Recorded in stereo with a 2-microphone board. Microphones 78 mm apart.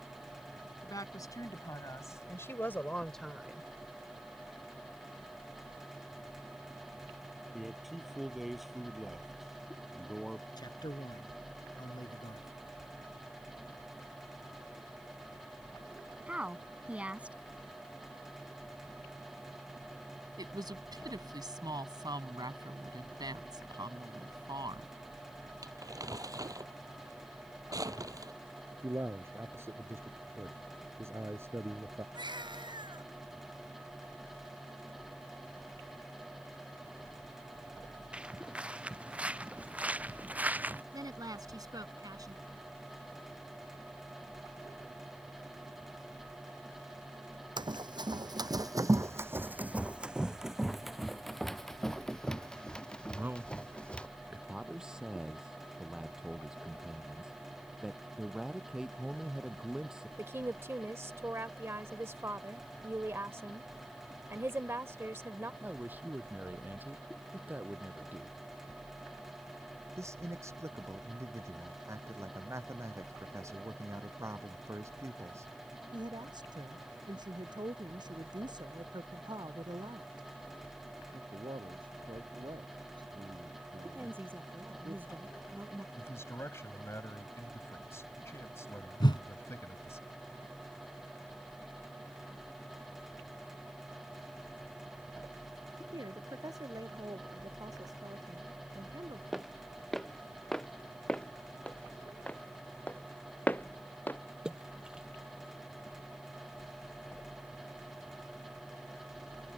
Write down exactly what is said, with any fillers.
The back was turned upon us, and she was a long time. We have two full days food left. And go on. Chapter one. Only the book. How? He asked. It was a pitifully small sum Rafford would advance upon the farm. He lounged opposite the district court, his eyes studying the file. Then at last he spoke passionately. Well, Father says, the lad told his companions, that Eradicate only had a glimpse of... The king of Tunis tore out the eyes of his father, Uli Asim, and his ambassadors have not... I wish you would marry Ansel, but that would never do. This inexplicable individual acted like a mathematics professor working out a problem for his pupils. He had asked her, and she had told him she would do so if her papa would allow it. If the water's quite wet. Depends he's up there. He's there. With his direction a matter of indifference, chance whether he was thinking of this. Here, the professor laid hold of the fossil skeleton and humbled him.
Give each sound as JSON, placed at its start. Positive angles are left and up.
{"t": 0.8, "sound": "a woman speaking", "side_deg": 50}
{"t": 7.5, "sound": "a man speaking", "side_deg": 0}
{"t": 10.6, "sound": "a man speaking", "side_deg": 60}
{"t": 16.3, "sound": "a woman speaking", "side_deg": -15}
{"t": 20.4, "sound": "a woman speaking", "side_deg": -60}
{"t": 25.6, "sound": "crumpling", "side_deg": -50}
{"t": 28.8, "sound": "a man speaking", "side_deg": -35}
{"t": 32.1, "sound": "a baby crying", "side_deg": -75}
{"t": 38.1, "sound": "footsteps", "side_deg": -15}
{"t": 40.9, "sound": "a woman speaking", "side_deg": -55}
{"t": 47.6, "sound": "running footsteps", "side_deg": -70}
{"t": 53.1, "sound": "a man speaking", "side_deg": -25}
{"t": 54.5, "sound": "a man speaking", "side_deg": -10}
{"t": 60.2, "sound": "a woman speaking", "side_deg": -35}
{"t": 65.6, "sound": "a man speaking", "side_deg": -25}
{"t": 70.0, "sound": "a man speaking", "side_deg": -35}
{"t": 75.9, "sound": "a woman speaking", "side_deg": -65}
{"t": 81.1, "sound": "a man speaking", "side_deg": -80}
{"t": 84.0, "sound": "a woman speaking", "side_deg": -25}
{"t": 86.0, "sound": "a man speaking", "side_deg": 35}
{"t": 89.0, "sound": "a whoosh", "side_deg": 75}
{"t": 95.9, "sound": "a woman speaking", "side_deg": -50}
{"t": 99.3, "sound": "footsteps", "side_deg": 0}
{"t": 104.5, "sound": "a splash", "side_deg": -10}